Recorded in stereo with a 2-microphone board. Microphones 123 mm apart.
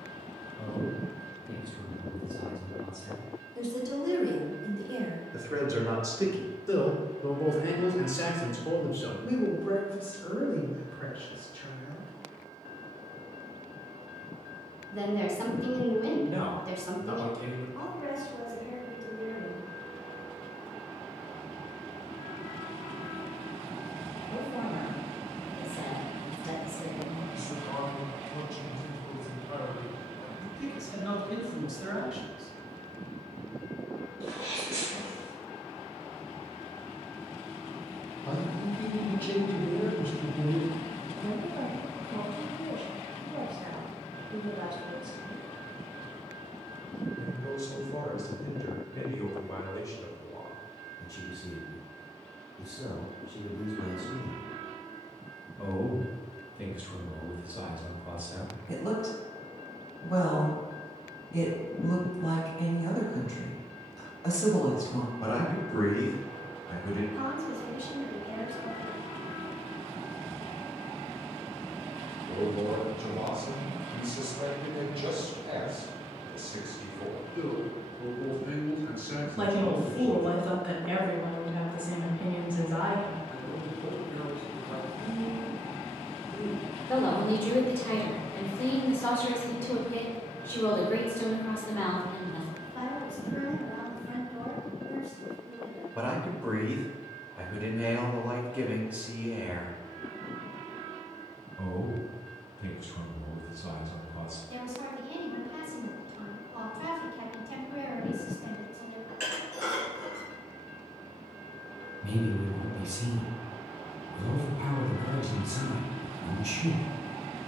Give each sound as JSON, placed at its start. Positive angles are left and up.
{"t": 0.6, "sound": "a man speaking", "side_deg": -5, "distance_m": 1.8}
{"t": 3.5, "sound": "a woman speaking", "side_deg": -30, "distance_m": 1.1}
{"t": 5.3, "sound": "a man speaking", "side_deg": -25, "distance_m": 1.0}
{"t": 6.7, "sound": "a man speaking", "side_deg": 25, "distance_m": 0.8}
{"t": 9.2, "sound": "a woman speaking", "side_deg": 15, "distance_m": 1.1}
{"t": 14.9, "sound": "a woman speaking", "side_deg": -25, "distance_m": 0.9}
{"t": 16.3, "sound": "a man speaking", "side_deg": -30, "distance_m": 1.6}
{"t": 17.8, "sound": "a woman speaking", "side_deg": 25, "distance_m": 1.5}
{"t": 24.3, "sound": "a woman speaking", "side_deg": 10, "distance_m": 1.3}
{"t": 27.3, "sound": "a man speaking", "side_deg": 25, "distance_m": 1.2}
{"t": 30.4, "sound": "a man speaking", "side_deg": -5, "distance_m": 1.9}
{"t": 34.2, "sound": "a sneeze", "side_deg": -25, "distance_m": 1.0}
{"t": 38.2, "sound": "a man speaking", "side_deg": 15, "distance_m": 0.9}
{"t": 41.1, "sound": "a woman speaking", "side_deg": -5, "distance_m": 0.9}
{"t": 47.2, "sound": "a man speaking", "side_deg": 25, "distance_m": 0.9}
{"t": 51.0, "sound": "a man speaking", "side_deg": 25, "distance_m": 1.4}
{"t": 55.6, "sound": "a man speaking", "side_deg": -10, "distance_m": 1.1}
{"t": 58.7, "sound": "a woman speaking", "side_deg": 30, "distance_m": 1.9}
{"t": 65.2, "sound": "a man speaking", "side_deg": 25, "distance_m": 1.6}
{"t": 67.1, "sound": "a woman speaking", "side_deg": -5, "distance_m": 1.8}
{"t": 72.2, "sound": "a man speaking", "side_deg": -50, "distance_m": 1.4}
{"t": 77.3, "sound": "a man speaking", "side_deg": -15, "distance_m": 1.6}
{"t": 79.4, "sound": "a woman speaking", "side_deg": -10, "distance_m": 1.3}
{"t": 83.3, "sound": "a man speaking", "side_deg": -15, "distance_m": 1.7}
{"t": 84.9, "sound": "a woman speaking", "side_deg": 5, "distance_m": 1.8}
{"t": 86.9, "sound": "a woman speaking", "side_deg": 15, "distance_m": 1.2}
{"t": 92.6, "sound": "a woman speaking", "side_deg": -25, "distance_m": 1.4}
{"t": 96.0, "sound": "a man speaking", "side_deg": -15, "distance_m": 1.0}
{"t": 101.6, "sound": "a man speaking", "side_deg": 25, "distance_m": 1.9}
{"t": 104.5, "sound": "a woman speaking", "side_deg": -55, "distance_m": 1.9}
{"t": 109.1, "sound": "dishes clattering", "side_deg": -20, "distance_m": 1.9}
{"t": 112.0, "sound": "a man speaking", "side_deg": -65, "distance_m": 1.6}